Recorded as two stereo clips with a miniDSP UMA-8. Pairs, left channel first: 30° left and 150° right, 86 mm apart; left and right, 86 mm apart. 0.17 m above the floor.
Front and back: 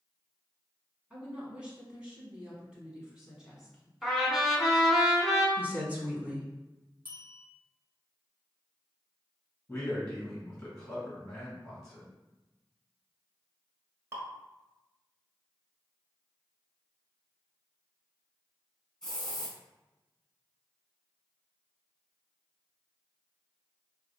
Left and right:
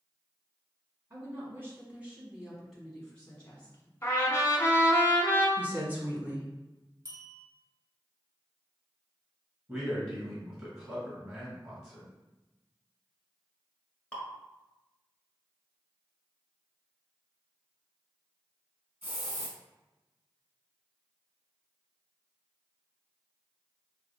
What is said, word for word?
I would not wish that there should be opportunity for such asking, he said sweetly. We are dealing with a clever man, Watson.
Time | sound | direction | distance
1.1 | a woman speaking | 85° right | 1.3 m
4.0 | a trumpet | 125° left | 1.0 m
5.6 | a woman speaking | 115° right | 1.0 m
7.0 | a bell | 110° right | 1.2 m
9.7 | a man speaking | 45° right | 1.7 m
14.1 | dripping | 160° left | 1.3 m
19.0 | a hiss | 45° right | 1.4 m